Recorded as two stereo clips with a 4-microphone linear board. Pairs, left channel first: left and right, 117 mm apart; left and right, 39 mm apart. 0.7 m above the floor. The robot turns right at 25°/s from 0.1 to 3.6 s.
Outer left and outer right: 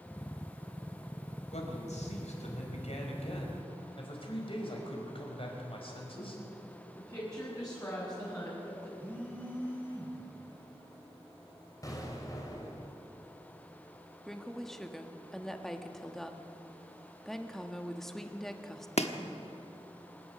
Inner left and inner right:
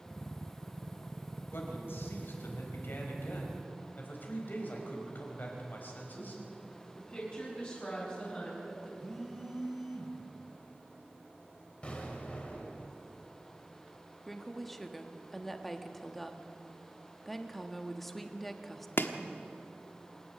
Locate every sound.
1.5 s a man speaking: 75° left, 4.5 m; by 6.4 s 130° left, 4.5 m
7.0 s a woman speaking: 35° left (ahead or behind), 5.5 m
9.0 s a phone buzzing: 10° right (ahead or behind), 4 m
11.8 s an explosion: 30° left (ahead or behind), 3.5 m
14.3 s a woman speaking: 5° left (ahead or behind), 1.3 m
19.0 s chopping: 65° left (ahead or behind), 1.1 m